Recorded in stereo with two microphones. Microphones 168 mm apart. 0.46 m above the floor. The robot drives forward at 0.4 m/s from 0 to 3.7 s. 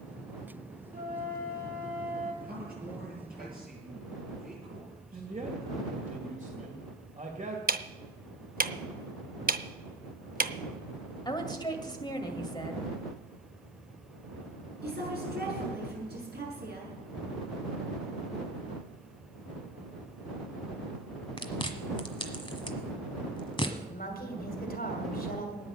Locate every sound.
0.9 s a flute: 60° right (ahead or behind), 2 m; by 2.3 s 55° right (ahead or behind), 2.5 m
2.4 s a man speaking: 60° right (ahead or behind), 8.5 m
5.1 s a man speaking: 50° right (ahead or behind), 2 m
7.7 s ticking: 60° right (ahead or behind), 0.6 m
11.2 s a woman speaking: 25° left (ahead or behind), 1.9 m
14.8 s a woman speaking: 70° right (ahead or behind), 7 m
21.4 s chewing: 30° left (ahead or behind), 1.3 m
23.9 s a woman speaking: 65° left (ahead or behind), 2.5 m